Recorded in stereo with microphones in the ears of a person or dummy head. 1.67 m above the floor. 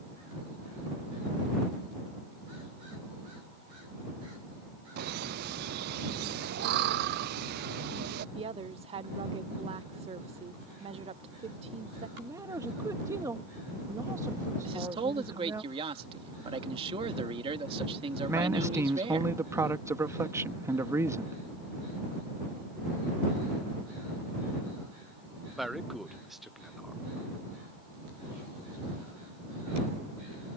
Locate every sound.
5.0 s laughter: 50° right (ahead or behind)
8.3 s a woman speaking: 30° right (ahead or behind)
12.2 s a man speaking: 10° right (ahead or behind)
14.6 s a man speaking: 25° right (ahead or behind)
18.3 s a man speaking: 20° right (ahead or behind)
25.6 s a man speaking: 5° right (ahead or behind)